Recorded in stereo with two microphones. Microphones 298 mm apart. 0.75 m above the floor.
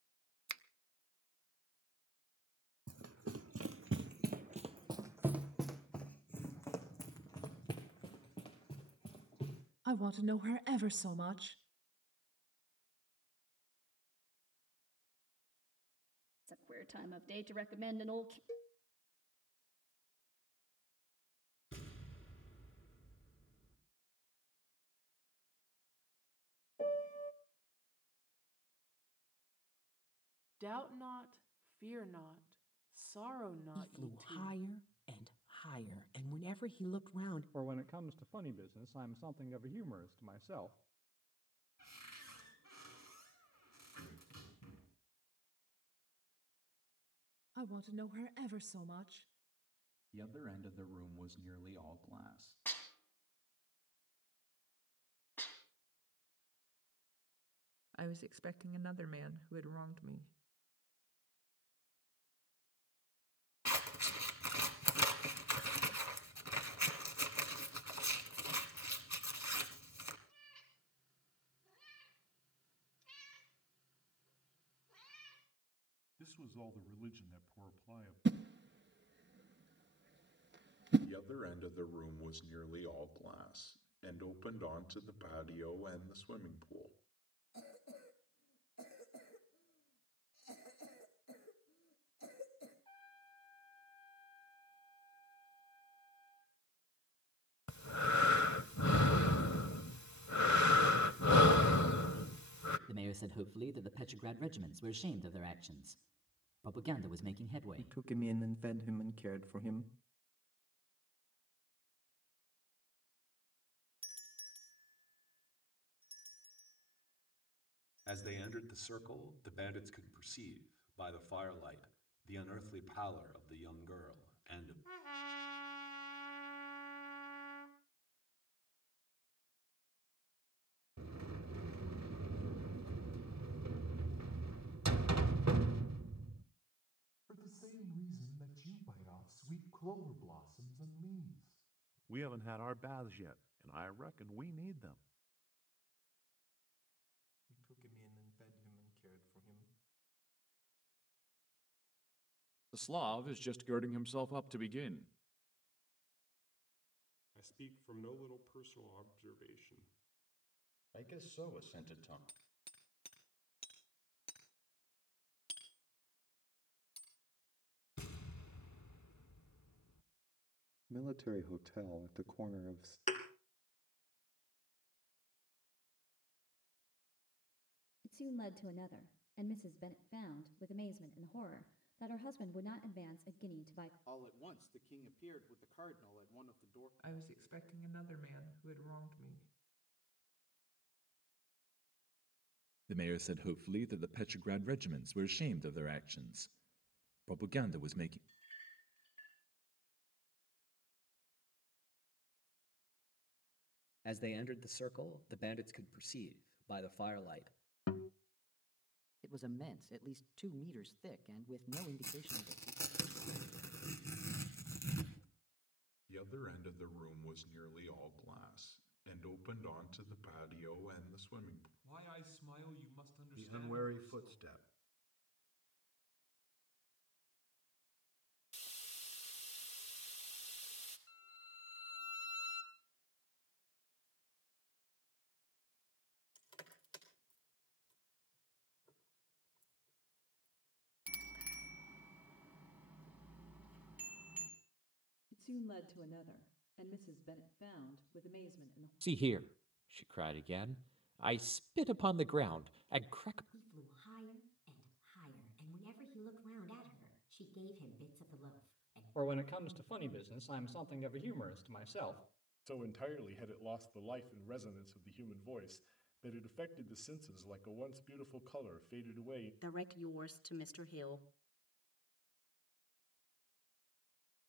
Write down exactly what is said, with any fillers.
I want to know her ever so much. It's a queer time of day to recommend an old... Doubt not, fear not, sorrow not. He flew higher and higher, and whenever he looked round... For when it comes to funny business, I'm something of a humorist myself. I want to know her ever so much. The other end of the room was nearly all glass. I was expecting another man who had wronged me. This was all the religion that poor Pliable. The other end of the room was nearly all glass, and opened onto the patio and the swimming pool. The mayor said hopefully that the Petrograd regiments were ashamed of their actions. Propaganda was making headway. He took him in and fed him and cared for him. As they entered the circle, the bandits could perceive, by the firelight, the unearthly pallor of the young girl, and... clover blossoms and leaves. We haven't had our baths yet, and I reckon we need them. He took him in and fed him and cared for him. The Slav is just girding himself up to begin. I speak from no little personal observation. I guess so, assented Tom. Military hotel at the corner of... It soon led to another, and Missus Bennet found, with amazement and horror, that her husband would not advance a guinea to buy... All at once, the king appeared with the cardinal at one of the doors. I was expecting another man who had wronged me. The mayor said hopefully that the Petrograd regiments were ashamed of their actions. Propaganda was making... As they entered the circle, the bandits could perceive, by the firelight. It was immense, at least two meters thick, and with no indication of it. The other end of the room was nearly all glass, and opened onto the patio and the swimming pool. Why I smile, you must understand. The unwary footstep. Soon led to another, and Missus Bennet found, with amazement in the... See here, she cried again. I spit upon the ground, and crack... He flew higher and higher, and whenever he looked round at her, she gave him bits of the loaf. And... For when it comes to funny business, I'm something of a humorist myself. So entirely had it lost the life and resonance of the human voice, that it affected the senses like a once beautiful color faded away. Direct yours to Mister Hill.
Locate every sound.
0.5 s a finger snap: 65° right (ahead or behind), 0.6 m
2.9 s running footsteps: 55° right (ahead or behind), 1.4 m; by 9.6 s 20° left (ahead or behind), 4.5 m
9.8 s a woman speaking: 40° right (ahead or behind), 1.1 m
16.5 s a woman speaking: 25° right (ahead or behind), 1.1 m
18.5 s a cowbell: 10° left (ahead or behind), 0.7 m
21.7 s an explosion: 40° left (ahead or behind), 3 m
26.8 s a piano: 25° left (ahead or behind), 1.2 m
30.6 s a woman speaking: 5° right (ahead or behind), 1.5 m
33.8 s a woman speaking: 15° left (ahead or behind), 0.7 m
37.5 s a man speaking: 10° right (ahead or behind), 0.7 m
41.8 s a cupboard door: 65° left (ahead or behind), 6.5 m
47.5 s a woman speaking: 35° right (ahead or behind), 0.8 m
50.1 s a man speaking: 10° right (ahead or behind), 1.5 m
52.6 s dishes clattering: 5° left (ahead or behind), 3.5 m
57.9 s a woman speaking: 50° right (ahead or behind), 0.7 m
63.6 s scissors: 65° left (ahead or behind), 1.7 m
70.3 s a cat meowing: 5° left (ahead or behind), 5.5 m
76.2 s a man speaking: 5° left (ahead or behind), 1.8 m
78.2 s a whoosh: 40° right (ahead or behind), 0.7 m
81.1 s a man speaking: 50° left (ahead or behind), 2 m
87.5 s a cough: 60° left (ahead or behind), 1.5 m
92.8 s a trumpet: 15° left (ahead or behind), 4 m
97.7 s breathing: 65° left (ahead or behind), 1.0 m
102.9 s a man speaking: 15° right (ahead or behind), 1.4 m
107.8 s a man speaking: 5° right (ahead or behind), 1.1 m
114.0 s a doorbell: 20° right (ahead or behind), 6 m
118.1 s a man speaking: 45° left (ahead or behind), 3 m
124.8 s a trumpet: 30° left (ahead or behind), 3 m
131.0 s a sliding door: 65° right (ahead or behind), 1.1 m
137.3 s a man speaking: 10° left (ahead or behind), 4 m
142.1 s a man speaking: 5° right (ahead or behind), 0.5 m
147.5 s a man speaking: centre (ahead or behind), 4.5 m
152.7 s a man speaking: centre (ahead or behind), 0.8 m
157.3 s a man speaking: 25° left (ahead or behind), 3 m
160.9 s a man speaking: 25° left (ahead or behind), 4.5 m
162.3 s hammering: 20° left (ahead or behind), 5 m
168.0 s an explosion: 70° left (ahead or behind), 0.7 m
170.9 s a man speaking: 15° right (ahead or behind), 0.9 m
173.1 s a thud: 25° left (ahead or behind), 3 m
178.0 s a woman speaking: 30° left (ahead or behind), 1.1 m
184.1 s a man speaking: 25° left (ahead or behind), 1.4 m
187.0 s a woman speaking: 70° left (ahead or behind), 5 m
192.9 s a man speaking: 30° right (ahead or behind), 0.6 m
198.3 s a clink: 75° left (ahead or behind), 8.5 m
204.1 s a man speaking: 30° left (ahead or behind), 0.9 m
207.9 s a guitar: 55° left (ahead or behind), 0.5 m
209.2 s a man speaking: centre (ahead or behind), 0.9 m
211.7 s tearing paper: 10° left (ahead or behind), 2.5 m
216.1 s a man speaking: 70° left (ahead or behind), 2.5 m
221.8 s a man speaking: 80° left, 7 m
223.3 s a man speaking: 65° right (ahead or behind), 1.9 m
228.5 s frying: 20° left (ahead or behind), 2.5 m
231.1 s a violin: 40° left (ahead or behind), 4 m
236.3 s crushing: 15° left (ahead or behind), 3.5 m
241.1 s a bicycle bell: 5° right (ahead or behind), 4.5 m
245.3 s a woman speaking: 55° left (ahead or behind), 1.7 m
249.0 s a man speaking: 20° right (ahead or behind), 0.6 m
253.5 s a woman speaking: 80° left, 8.5 m
259.1 s a man speaking: 20° left (ahead or behind), 2.5 m
262.7 s a man speaking: centre (ahead or behind), 1.5 m
269.6 s a woman speaking: 50° left (ahead or behind), 1.5 m